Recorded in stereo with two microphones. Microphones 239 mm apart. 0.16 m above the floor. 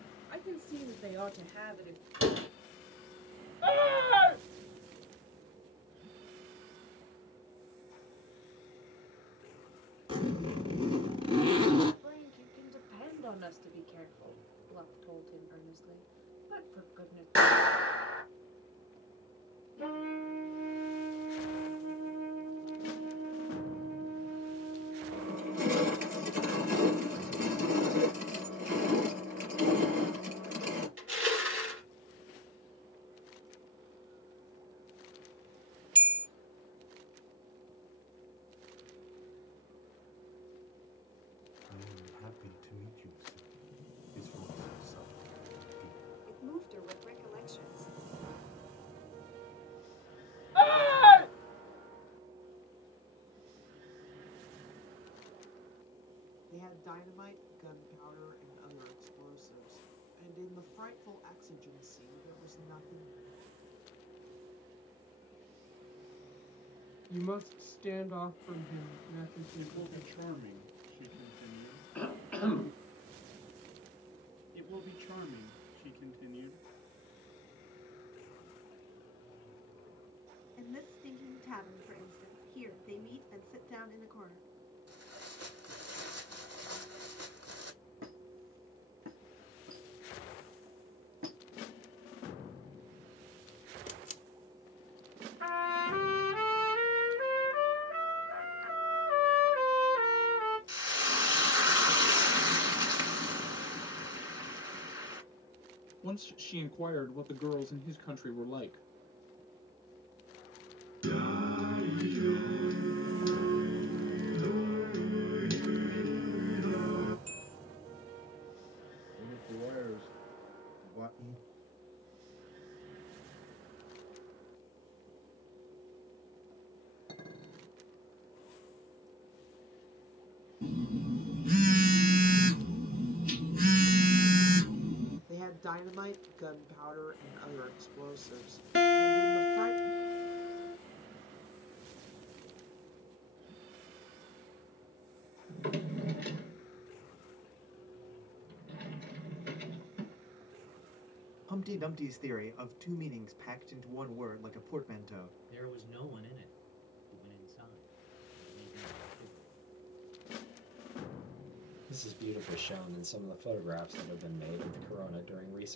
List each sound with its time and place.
0.3 s a woman speaking: 55° right (ahead or behind), 3.5 m; by 2.0 s 30° right (ahead or behind), 2 m
2.1 s a door slam: 55° right (ahead or behind), 3 m
3.6 s a scream: 45° right (ahead or behind), 2 m
10.1 s a zipper: 20° right (ahead or behind), 1.4 m
12.0 s a woman speaking: 60° right (ahead or behind), 4 m
17.4 s a clap: 60° right (ahead or behind), 2.5 m
19.8 s a trumpet: 45° right (ahead or behind), 3.5 m
25.1 s crushing: 50° right (ahead or behind), 3.5 m
31.0 s crushing: 55° right (ahead or behind), 2 m
36.0 s a bell: 40° right (ahead or behind), 1.2 m
41.7 s a man speaking: 10° left (ahead or behind), 1.3 m
46.3 s a woman speaking: centre (ahead or behind), 1.4 m
50.5 s a scream: 55° right (ahead or behind), 2.0 m
56.5 s a woman speaking: 15° left (ahead or behind), 1.7 m
67.1 s a woman speaking: 5° left (ahead or behind), 1.3 m
69.6 s a man speaking: 35° right (ahead or behind), 2.5 m
72.0 s a cough: 5° left (ahead or behind), 1.2 m
74.5 s a man speaking: 30° right (ahead or behind), 2.5 m
80.6 s a woman speaking: 5° left (ahead or behind), 1.3 m
84.9 s tearing paper: 80° right, 1.7 m
88.0 s a squeak: 55° right (ahead or behind), 3 m
93.9 s a camera shutter: 30° left (ahead or behind), 0.6 m
95.4 s a trumpet: 60° right (ahead or behind), 2 m
100.7 s frying: 20° right (ahead or behind), 1.8 m
106.0 s a man speaking: 20° left (ahead or behind), 1.3 m
111.0 s singing: 50° right (ahead or behind), 0.6 m
117.3 s a bell: 70° right (ahead or behind), 4 m
119.2 s a man speaking: 50° right (ahead or behind), 3 m
121.2 s breathing: 25° right (ahead or behind), 1.4 m
127.1 s a clink: 55° right (ahead or behind), 3.5 m
130.6 s a phone buzzing: 35° right (ahead or behind), 0.7 m
135.3 s a woman speaking: 15° right (ahead or behind), 1.4 m
138.8 s a guitar: 55° right (ahead or behind), 0.9 m
145.5 s a drawer: 45° right (ahead or behind), 1.0 m
151.5 s a man speaking: 15° right (ahead or behind), 1.2 m
155.5 s a man speaking: 50° right (ahead or behind), 3.5 m
161.9 s a man speaking: 65° right (ahead or behind), 3.5 m